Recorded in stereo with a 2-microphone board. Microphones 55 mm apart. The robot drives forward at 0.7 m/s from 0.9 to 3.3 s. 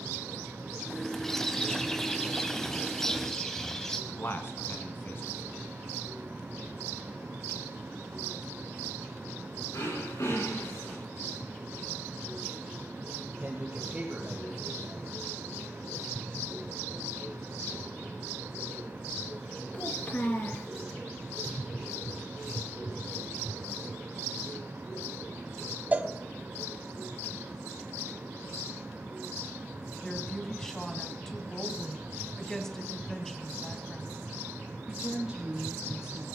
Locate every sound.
1.2 s a bird: 5° left (ahead or behind), 1.6 m; by 4.0 s 10° left (ahead or behind), 1.3 m
4.1 s a man speaking: 45° left (ahead or behind), 2.5 m
9.7 s throat clearing: 75° left (ahead or behind), 9.5 m
13.4 s a man speaking: 25° right (ahead or behind), 5.5 m
19.7 s a child speaking: 30° left (ahead or behind), 2 m
25.9 s a cowbell: 30° right (ahead or behind), 1.1 m
30.0 s a woman speaking: 10° left (ahead or behind), 2.0 m
34.9 s a woman speaking: 20° right (ahead or behind), 5 m